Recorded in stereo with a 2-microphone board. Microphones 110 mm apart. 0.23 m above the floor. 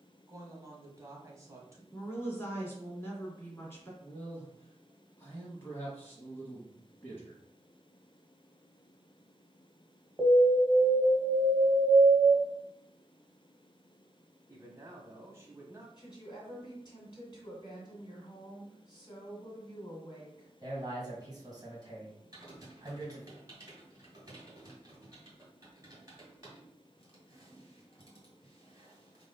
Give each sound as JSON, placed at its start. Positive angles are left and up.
{"t": 0.3, "sound": "a woman speaking", "side_deg": -30, "distance_m": 1.1}
{"t": 1.9, "sound": "a woman speaking", "side_deg": 20, "distance_m": 2.0}
{"t": 4.0, "sound": "a man speaking", "side_deg": 15, "distance_m": 1.2}
{"t": 10.2, "sound": "an alarm", "side_deg": -15, "distance_m": 0.9}
{"t": 14.5, "sound": "a man speaking", "side_deg": -25, "distance_m": 1.1}
{"t": 16.0, "sound": "a woman speaking", "side_deg": 35, "distance_m": 2.5}
{"t": 20.6, "sound": "a man speaking", "side_deg": -35, "distance_m": 1.8}
{"t": 22.3, "sound": "typing on a keyboard", "side_deg": -30, "distance_m": 1.8}